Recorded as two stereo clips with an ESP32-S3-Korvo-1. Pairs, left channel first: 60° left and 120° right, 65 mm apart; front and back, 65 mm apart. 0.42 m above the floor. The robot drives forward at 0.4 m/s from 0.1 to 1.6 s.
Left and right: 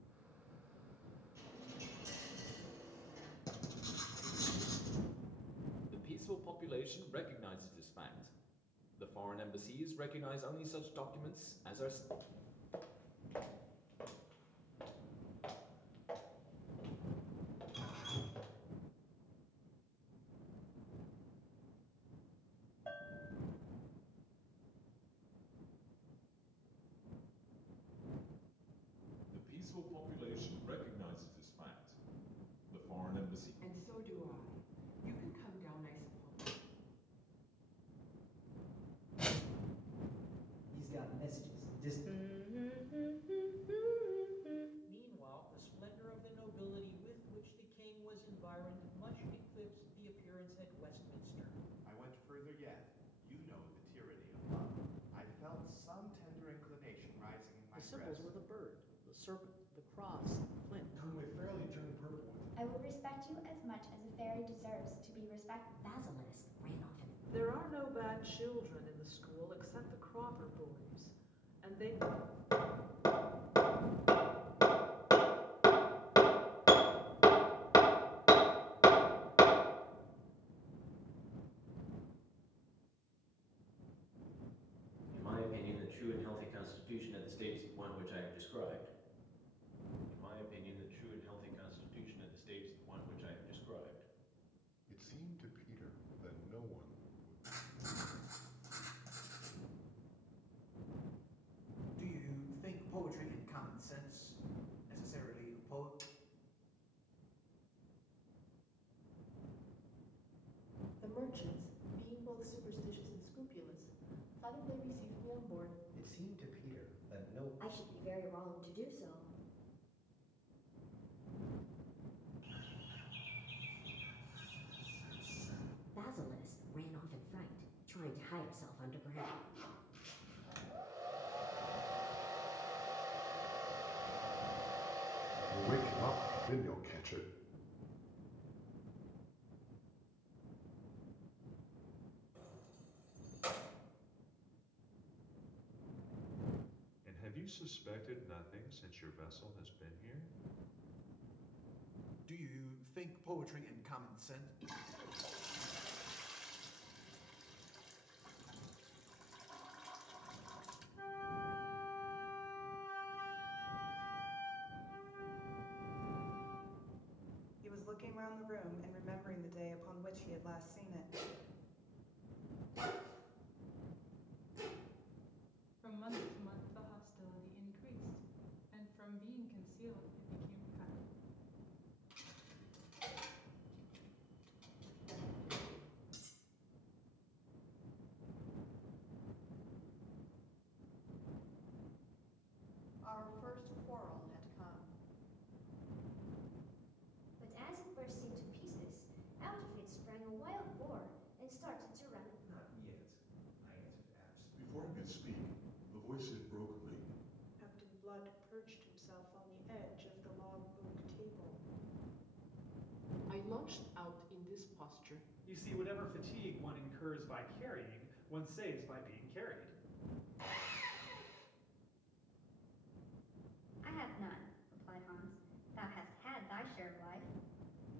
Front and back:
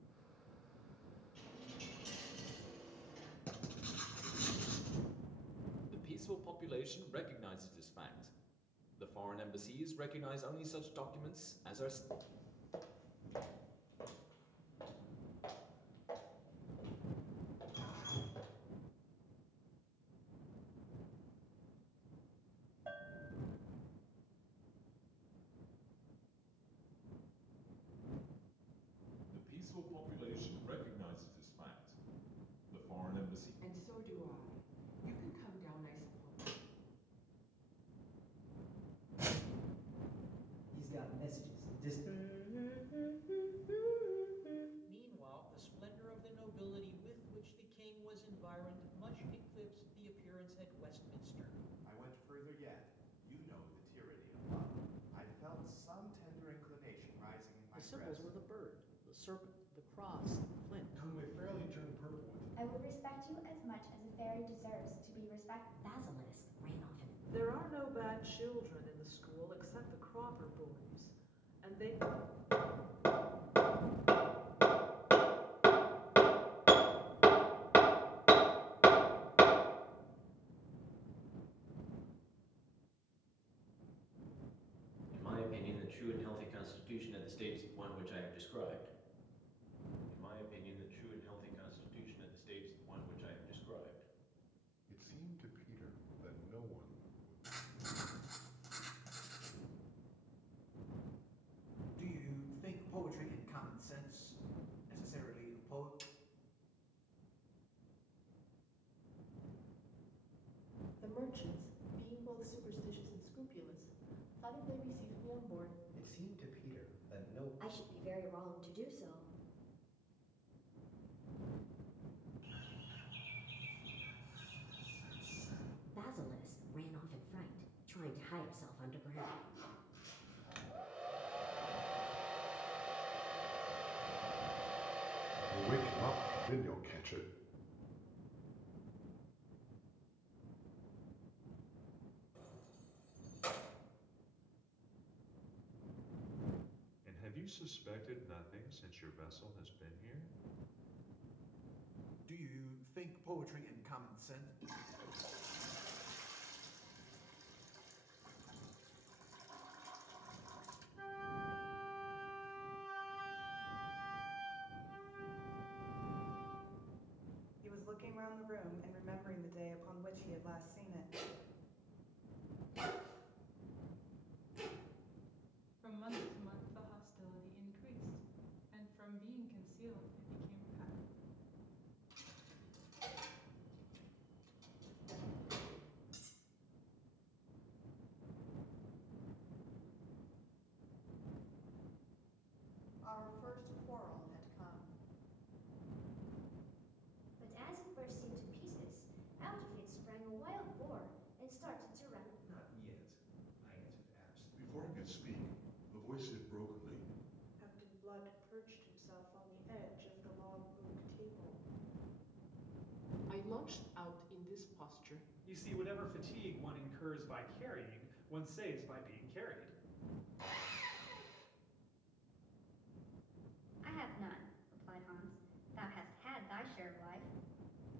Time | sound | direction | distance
1.4 | a dropped coin | 80° right | 3.5 m
3.5 | writing | 65° left | 1.4 m
5.9 | a man speaking | 65° left | 1.0 m
12.1 | footsteps | 20° left | 0.8 m
17.7 | dripping | 30° right | 1.0 m
22.9 | a bell | 120° left | 1.5 m
29.3 | a man speaking | 150° right | 2.5 m
33.6 | a woman speaking | 10° left | 3 m
36.4 | a microwave | 135° left | 1.0 m
39.2 | a whoosh | 135° left | 0.6 m
40.7 | a man speaking | 150° right | 2.5 m
42.0 | singing | 40° right | 0.7 m
44.9 | a man speaking | 95° left | 1.7 m
51.9 | a man speaking | straight behind | 3.5 m
57.7 | a man speaking | 140° right | 0.8 m
61.0 | a man speaking | 105° right | 4.5 m
62.6 | a woman speaking | 35° right | 2.5 m
65.7 | a woman speaking | 120° left | 2.5 m
67.2 | a woman speaking | 160° right | 1.3 m
72.0 | hammering | 55° left | 2.5 m
85.1 | a man speaking | 85° right | 5 m
90.1 | a man speaking | 60° right | 2.5 m
94.9 | a man speaking | 130° left | 1.7 m
97.4 | writing | 90° right | 1.4 m
102.0 | a man speaking | 35° left | 2 m
106.0 | a snare drum | 85° left | 1.8 m
111.0 | a woman speaking | 35° left | 1.9 m
116.0 | a man speaking | 60° right | 2.5 m
117.6 | a woman speaking | 100° left | 2.0 m
122.4 | a bird | 145° right | 1.5 m
125.9 | a woman speaking | 45° left | 1.0 m
129.1 | a zipper | 15° right | 5 m
130.5 | a hair dryer | 110° right | 0.7 m
135.5 | a man speaking | 45° left | 1.5 m
142.3 | keys jangling | 65° right | 1.3 m
147.0 | a man speaking | 110° left | 1.3 m
152.3 | a man speaking | 175° left | 1.0 m
154.6 | a toilet flushing | 160° left | 0.9 m
161.0 | a flute | 95° left | 1.1 m
167.6 | a woman speaking | 135° left | 1.8 m
171.1 | a zipper | 100° right | 3 m
175.8 | a woman speaking | 115° left | 1.6 m
182.1 | a dropped coin | 170° left | 2 m
186.1 | cutlery clinking | 140° right | 2.5 m
193.0 | a woman speaking | straight ahead | 2.0 m
197.4 | a woman speaking | 130° right | 4 m
202.4 | a man speaking | 80° right | 3.5 m
204.6 | a man speaking | 95° right | 4.5 m
207.6 | a woman speaking | 160° left | 2 m
213.3 | a woman speaking | 65° right | 1.3 m
215.5 | a man speaking | 85° left | 1.4 m
220.4 | sawing | 15° left | 1.5 m
223.8 | a woman speaking | 115° left | 2.5 m